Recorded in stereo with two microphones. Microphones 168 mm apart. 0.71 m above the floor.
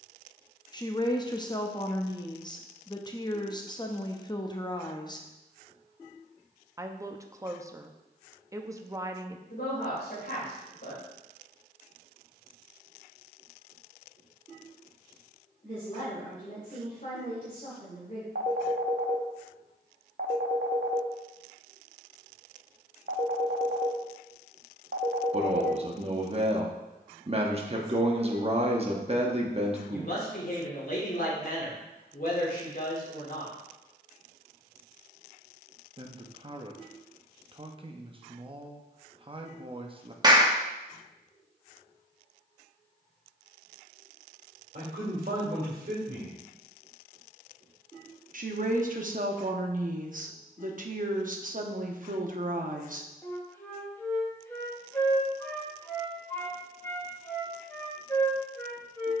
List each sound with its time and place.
0.7 s a woman speaking: 25° left (ahead or behind), 0.6 m
6.8 s a woman speaking: 20° right (ahead or behind), 0.5 m
9.5 s a woman speaking: 70° left (ahead or behind), 2.5 m
15.6 s a woman speaking: 45° left (ahead or behind), 2 m
18.4 s a phone ringing: 65° right (ahead or behind), 0.7 m
25.3 s a man speaking: 35° right (ahead or behind), 1.0 m
29.9 s a woman speaking: 60° left (ahead or behind), 2 m
36.0 s a man speaking: 30° right (ahead or behind), 0.7 m
40.2 s a clap: 25° right (ahead or behind), 0.9 m
44.7 s a man speaking: 55° right (ahead or behind), 2 m
48.3 s a woman speaking: 55° right (ahead or behind), 0.8 m
53.2 s a flute: 15° left (ahead or behind), 1.3 m